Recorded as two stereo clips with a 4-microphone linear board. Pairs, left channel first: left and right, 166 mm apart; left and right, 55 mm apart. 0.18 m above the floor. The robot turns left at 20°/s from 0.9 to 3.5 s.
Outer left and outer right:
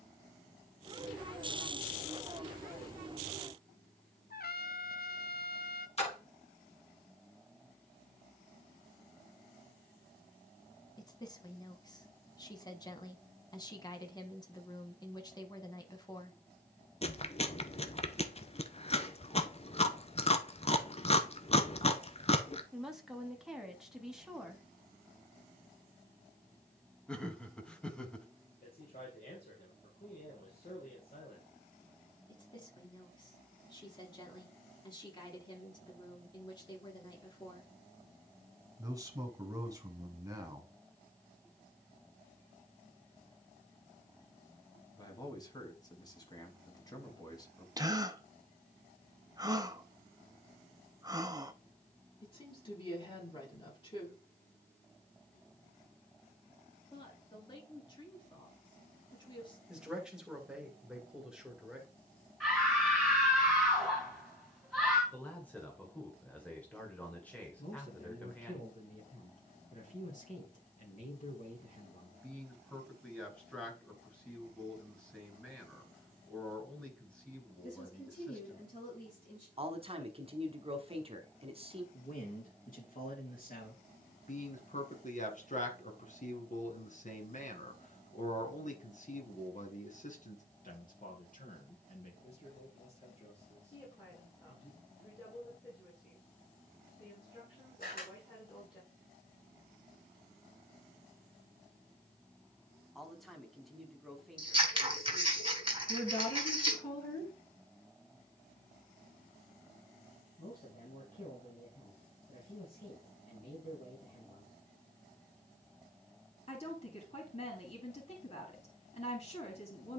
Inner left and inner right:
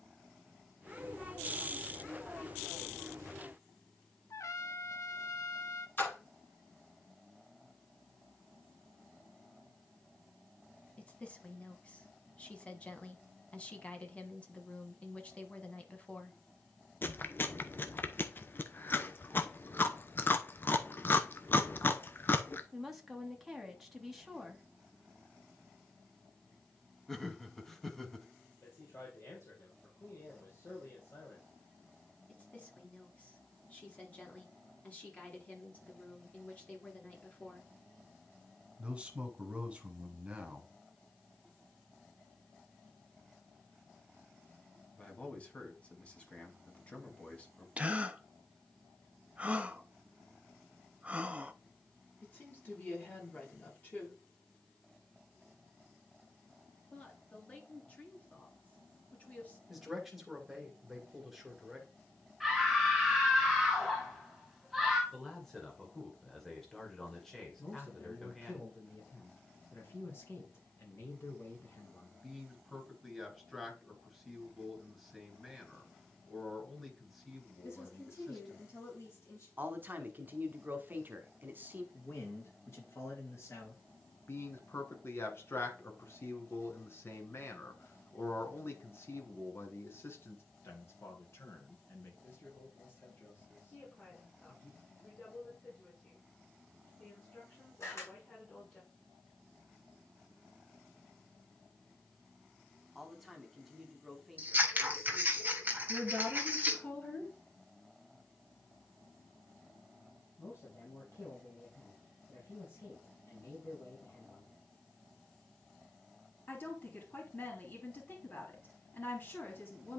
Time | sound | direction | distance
4.3 | a trumpet | 70° left (ahead or behind) | 0.6 m
6.0 | a splash | 35° left (ahead or behind) | 3 m
11.0 | a woman speaking | 25° left (ahead or behind) | 1.1 m
17.0 | chewing | 40° left (ahead or behind) | 0.7 m
22.7 | a woman speaking | 5° right (ahead or behind) | 1.2 m
27.1 | laughter | 5° left (ahead or behind) | 1.1 m
28.6 | a man speaking | 65° left (ahead or behind) | 4 m
32.3 | a woman speaking | 25° left (ahead or behind) | 3 m
38.8 | a man speaking | 20° right (ahead or behind) | 1.7 m
45.0 | a man speaking | 25° left (ahead or behind) | 1.8 m
47.8 | a gasp | 20° right (ahead or behind) | 0.6 m
52.2 | a woman speaking | 30° left (ahead or behind) | 3.5 m
56.9 | a woman speaking | 30° left (ahead or behind) | 2.5 m
59.7 | a man speaking | 5° right (ahead or behind) | 2.5 m
62.4 | a scream | 5° left (ahead or behind) | 2.5 m
65.1 | a man speaking | 10° left (ahead or behind) | 2.5 m
67.6 | a man speaking | 50° left (ahead or behind) | 2.5 m
72.2 | a man speaking | 5° left (ahead or behind) | 2.5 m
77.6 | a woman speaking | 55° left (ahead or behind) | 4 m
79.6 | a man speaking | 35° right (ahead or behind) | 1.2 m
81.9 | a man speaking | 55° left (ahead or behind) | 3.5 m
84.3 | a man speaking | 50° left (ahead or behind) | 1.7 m
90.6 | a man speaking | 55° left (ahead or behind) | 2.5 m
92.2 | a man speaking | 40° left (ahead or behind) | 4.5 m
93.7 | a woman speaking | 30° left (ahead or behind) | 5.5 m
97.8 | a camera shutter | 60° left (ahead or behind) | 4.5 m
103.0 | a man speaking | centre (ahead or behind) | 1.7 m
104.4 | scissors | 30° right (ahead or behind) | 1.8 m
105.9 | a woman speaking | 20° left (ahead or behind) | 2.5 m
110.4 | a man speaking | 60° left (ahead or behind) | 4.5 m
116.5 | a woman speaking | 40° left (ahead or behind) | 3.5 m